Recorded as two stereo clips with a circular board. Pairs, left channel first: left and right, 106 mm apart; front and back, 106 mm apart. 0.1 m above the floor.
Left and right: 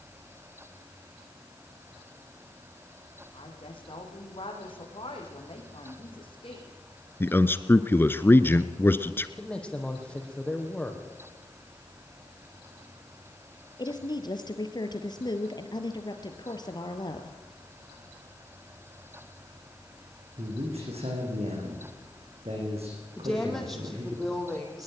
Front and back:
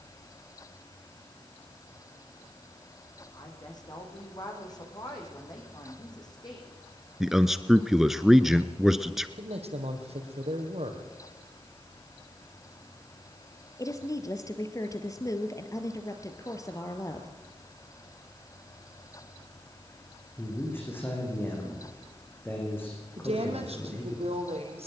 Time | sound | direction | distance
3.3 | a woman speaking | 50° left | 6 m
7.2 | a man speaking | 100° left | 1.1 m
9.4 | a man speaking | 170° left | 4.5 m
13.8 | a woman speaking | 50° left | 2.5 m
20.4 | a man speaking | 70° right | 7 m
23.2 | a woman speaking | 175° left | 4 m